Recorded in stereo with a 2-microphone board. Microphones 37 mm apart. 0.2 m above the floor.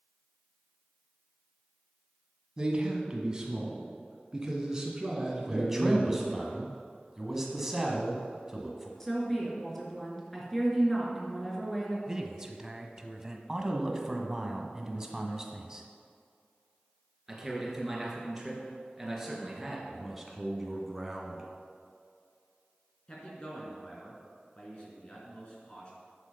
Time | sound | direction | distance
2.6 | a man speaking | 20° right (ahead or behind) | 1.8 m
5.5 | a man speaking | 10° right (ahead or behind) | 1.7 m
9.0 | a woman speaking | 10° left (ahead or behind) | 3 m
12.1 | a man speaking | 15° right (ahead or behind) | 1.0 m
13.5 | a man speaking | 15° right (ahead or behind) | 1.5 m
17.3 | a man speaking | 10° right (ahead or behind) | 3 m
19.9 | a man speaking | 5° right (ahead or behind) | 1.9 m
23.1 | a man speaking | 30° left (ahead or behind) | 2.5 m